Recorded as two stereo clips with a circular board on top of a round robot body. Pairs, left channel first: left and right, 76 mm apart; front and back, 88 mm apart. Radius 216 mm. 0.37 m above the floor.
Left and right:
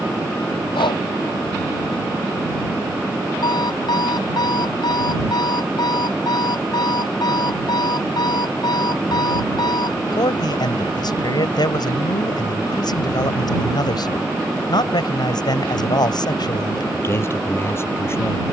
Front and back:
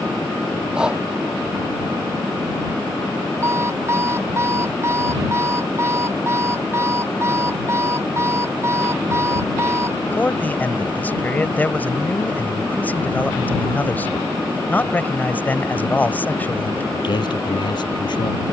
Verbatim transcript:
Toward the end of this period, there was a new and increasing development of another sort, not recognized then as at all sexually. Against the demands of control.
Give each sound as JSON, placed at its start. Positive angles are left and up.
{"t": 0.8, "sound": "breathing", "azimuth_deg": 100}
{"t": 3.4, "sound": "an alarm clock", "azimuth_deg": 120}
{"t": 10.1, "sound": "a man speaking", "azimuth_deg": 70}
{"t": 16.9, "sound": "a man speaking", "azimuth_deg": 35}